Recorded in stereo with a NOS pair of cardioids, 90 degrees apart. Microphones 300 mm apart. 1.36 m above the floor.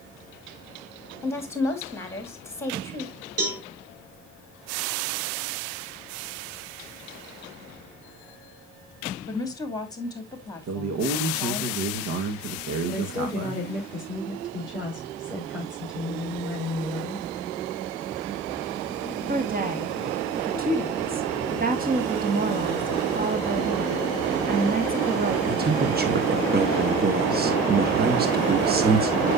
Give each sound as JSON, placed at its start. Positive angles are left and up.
{"t": 1.2, "sound": "a woman speaking", "azimuth_deg": 10, "distance_m": 3.0}
{"t": 3.4, "sound": "a cowbell", "azimuth_deg": -50, "distance_m": 5.0}
{"t": 9.3, "sound": "a woman speaking", "azimuth_deg": 10, "distance_m": 2.5}
{"t": 10.7, "sound": "a man speaking", "azimuth_deg": -65, "distance_m": 1.3}
{"t": 12.9, "sound": "a woman speaking", "azimuth_deg": -10, "distance_m": 4.5}
{"t": 19.3, "sound": "a woman speaking", "azimuth_deg": -30, "distance_m": 2.0}
{"t": 25.5, "sound": "a man speaking", "azimuth_deg": -30, "distance_m": 1.4}